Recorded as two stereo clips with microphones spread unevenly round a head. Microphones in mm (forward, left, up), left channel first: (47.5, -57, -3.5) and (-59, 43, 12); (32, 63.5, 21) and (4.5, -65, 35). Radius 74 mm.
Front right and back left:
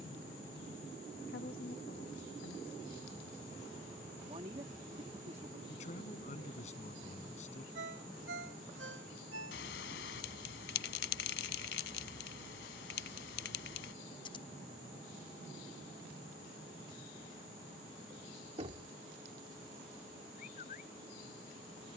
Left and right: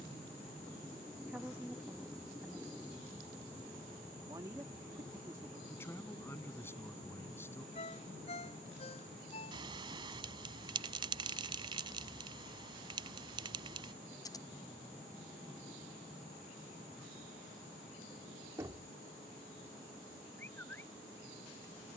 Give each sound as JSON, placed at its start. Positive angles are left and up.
{"t": 1.3, "sound": "a woman speaking", "azimuth_deg": -20}
{"t": 4.3, "sound": "a man speaking", "azimuth_deg": -170}
{"t": 5.7, "sound": "a man speaking", "azimuth_deg": 5}
{"t": 7.8, "sound": "a ringtone", "azimuth_deg": 130}
{"t": 9.5, "sound": "a bell", "azimuth_deg": -50}
{"t": 14.2, "sound": "scissors", "azimuth_deg": 15}
{"t": 18.6, "sound": "knocking", "azimuth_deg": -175}
{"t": 20.4, "sound": "a bird", "azimuth_deg": 0}